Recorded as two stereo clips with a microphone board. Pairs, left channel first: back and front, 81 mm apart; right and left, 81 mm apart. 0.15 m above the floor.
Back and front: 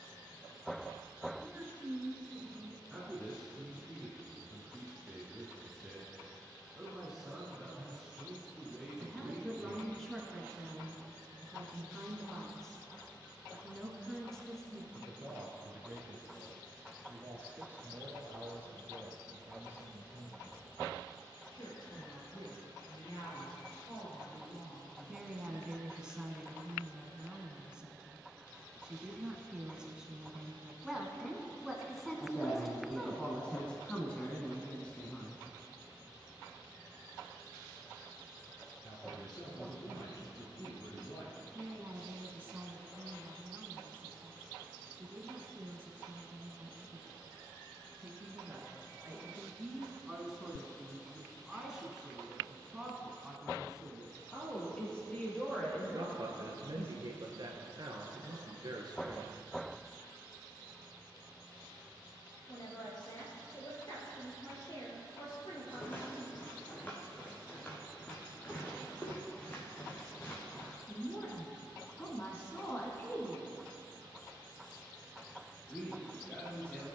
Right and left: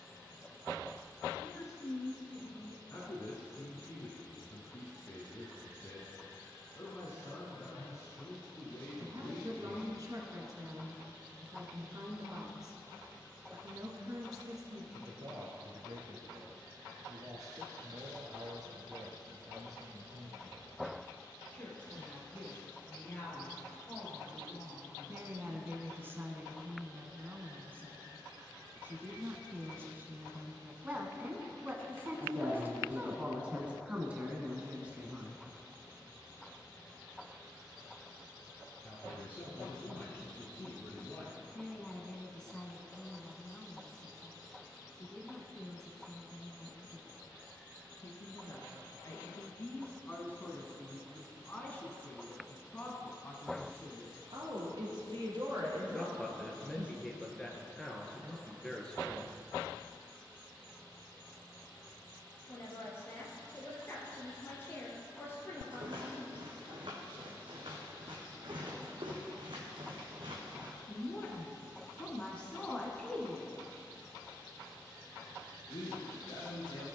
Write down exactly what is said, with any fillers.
After this, clean cuticles to complete failure and check otherwise sun that'll have strokes the way I have a great kid longing for painting. shortbread brownie, but I can find the box. No kernels this The year. dog is a great big boy. He has six normal hours a day for bouncing and playing. Carrots are not here, meowing all day long. Mary had a very decided opinion of her own on the subject. She did not feel as if she had any right. Well, then, what's the sense of wasting the That was all intents and commentary, and I'm here to stay on. Apple herself was obliged to repeat what is right. Mary had a very decided opinion of her own on the subject. She did not feel as if she had any right to do so. Taking the letter. I guess these are the sort of things which I should phrase as a prophet ought to consider. Oh, it's Theodora, isn't Ralph thought that if Mindy gave us that account, it must be very strange. Whenever I sat, it would crash into my chair or spring upon my feet. Morton, oh my soul, I tell you. Read, that means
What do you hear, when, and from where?
1.4 s a woman speaking: 40° right, 1.3 m; by 2.8 s 85° right, 2 m
2.9 s a man speaking: 85° right, 1.8 m
9.0 s a woman speaking: 100° left, 2 m
14.9 s a man speaking: 60° left, 2.5 m
21.5 s a woman speaking: 150° right, 3.5 m
25.1 s a woman speaking: 70° left, 1.1 m
30.8 s a woman speaking: 90° left, 1.4 m
32.2 s a man speaking: 130° left, 1.1 m
38.8 s a man speaking: 150° right, 3 m
41.5 s a woman speaking: 15° right, 1.1 m
48.0 s a woman speaking: 55° right, 2.0 m
49.6 s a man speaking: 75° right, 1.7 m
54.3 s a woman speaking: 105° left, 3 m
55.9 s a man speaking: 10° right, 1.9 m
62.5 s a woman speaking: 145° right, 3 m
65.7 s a rattle: 110° left, 2.5 m
70.9 s a woman speaking: 150° right, 1.3 m
75.7 s a man speaking: 105° right, 3 m